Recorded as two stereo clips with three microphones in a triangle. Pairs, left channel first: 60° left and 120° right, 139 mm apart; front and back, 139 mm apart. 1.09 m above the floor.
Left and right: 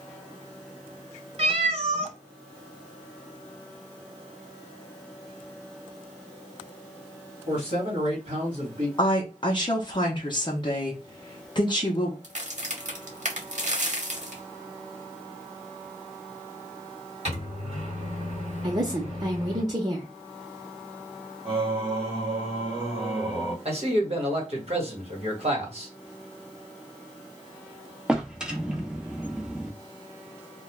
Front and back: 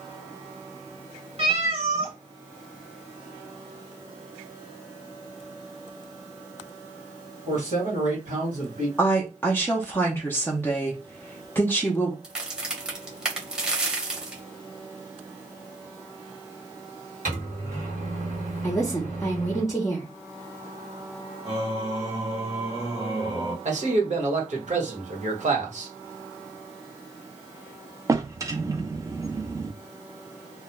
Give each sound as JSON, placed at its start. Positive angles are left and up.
{"t": 1.4, "sound": "a cat meowing", "azimuth_deg": -150, "distance_m": 1.6}
{"t": 7.5, "sound": "a man speaking", "azimuth_deg": -150, "distance_m": 1.3}
{"t": 9.0, "sound": "a woman speaking", "azimuth_deg": 65, "distance_m": 0.6}
{"t": 12.2, "sound": "a crack", "azimuth_deg": -95, "distance_m": 0.9}
{"t": 17.2, "sound": "a microwave", "azimuth_deg": -155, "distance_m": 1.2}
{"t": 18.6, "sound": "a woman speaking", "azimuth_deg": -65, "distance_m": 0.6}
{"t": 21.4, "sound": "singing", "azimuth_deg": -155, "distance_m": 1.0}
{"t": 23.6, "sound": "a man speaking", "azimuth_deg": -155, "distance_m": 1.2}
{"t": 28.1, "sound": "a drawer", "azimuth_deg": 165, "distance_m": 0.5}